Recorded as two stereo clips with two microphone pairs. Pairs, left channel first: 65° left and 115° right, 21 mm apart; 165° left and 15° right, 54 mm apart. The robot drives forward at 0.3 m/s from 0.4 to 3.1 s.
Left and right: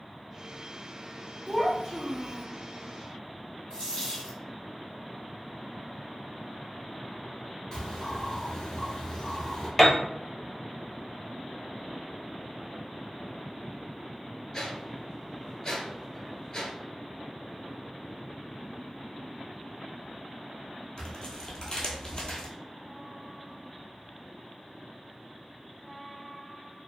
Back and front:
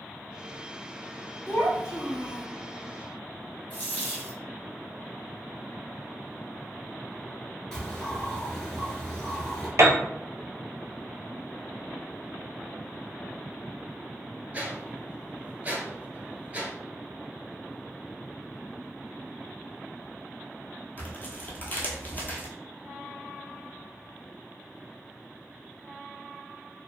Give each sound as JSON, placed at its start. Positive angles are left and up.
{"t": 1.5, "sound": "a child speaking", "azimuth_deg": 155, "distance_m": 1.4}
{"t": 3.7, "sound": "a dropped coin", "azimuth_deg": 110, "distance_m": 1.5}
{"t": 7.7, "sound": "a bird", "azimuth_deg": 90, "distance_m": 0.8}
{"t": 9.8, "sound": "a piano", "azimuth_deg": -5, "distance_m": 0.5}
{"t": 14.5, "sound": "a whoosh", "azimuth_deg": 35, "distance_m": 0.6}
{"t": 21.0, "sound": "tearing paper", "azimuth_deg": 115, "distance_m": 0.8}